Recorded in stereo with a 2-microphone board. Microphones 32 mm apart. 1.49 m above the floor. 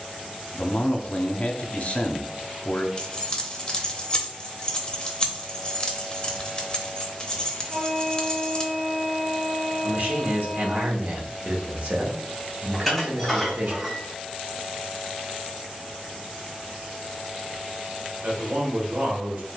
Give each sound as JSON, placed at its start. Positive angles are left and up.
{"t": 0.5, "sound": "a man speaking", "side_deg": 40, "distance_m": 0.5}
{"t": 3.0, "sound": "keys jangling", "side_deg": 25, "distance_m": 0.6}
{"t": 7.7, "sound": "a flute", "side_deg": -35, "distance_m": 1.1}
{"t": 9.8, "sound": "a man speaking", "side_deg": -65, "distance_m": 1.0}
{"t": 12.7, "sound": "dishes clattering", "side_deg": 0, "distance_m": 1.4}
{"t": 18.2, "sound": "a man speaking", "side_deg": -85, "distance_m": 1.3}